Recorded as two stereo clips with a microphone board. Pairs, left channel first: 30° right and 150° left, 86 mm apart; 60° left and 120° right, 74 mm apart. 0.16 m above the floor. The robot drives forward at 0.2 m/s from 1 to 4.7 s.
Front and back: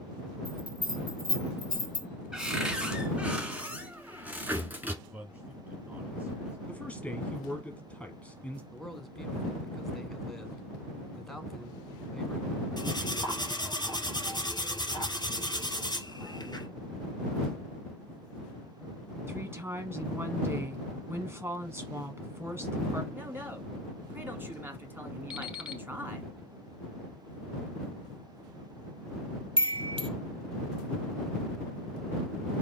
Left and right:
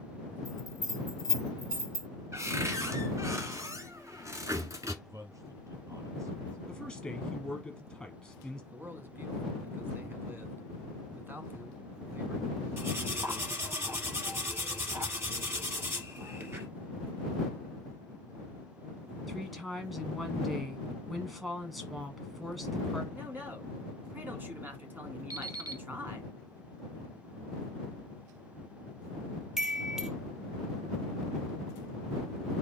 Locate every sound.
0.5 s a bell: 140° left, 1.7 m; by 2.1 s 145° left, 1.8 m
2.3 s a cupboard door: 130° right, 1.3 m; by 4.9 s 150° right, 1.5 m
5.0 s a man speaking: 140° right, 2 m
6.7 s a man speaking: straight ahead, 1.1 m
8.7 s a man speaking: 110° right, 1.2 m
12.8 s cutlery clinking: 65° right, 2.5 m
19.3 s a woman speaking: 150° left, 1.2 m
23.1 s a man speaking: 165° right, 1.6 m
25.3 s an alarm clock: 135° right, 1.4 m
29.6 s a chime: 155° left, 0.8 m